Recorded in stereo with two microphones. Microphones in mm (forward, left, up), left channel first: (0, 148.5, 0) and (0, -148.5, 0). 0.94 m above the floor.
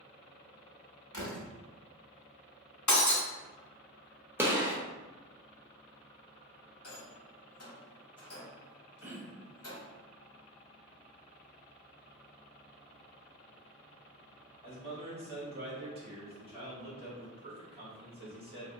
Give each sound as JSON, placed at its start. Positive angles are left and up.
{"t": 1.1, "sound": "a door slam", "side_deg": -80, "distance_m": 1.1}
{"t": 2.9, "sound": "breaking glass", "side_deg": 65, "distance_m": 0.8}
{"t": 4.4, "sound": "a gunshot", "side_deg": -5, "distance_m": 0.8}
{"t": 6.8, "sound": "a rattle", "side_deg": 50, "distance_m": 0.9}
{"t": 9.0, "sound": "throat clearing", "side_deg": -5, "distance_m": 1.0}
{"t": 14.6, "sound": "a man speaking", "side_deg": -20, "distance_m": 1.8}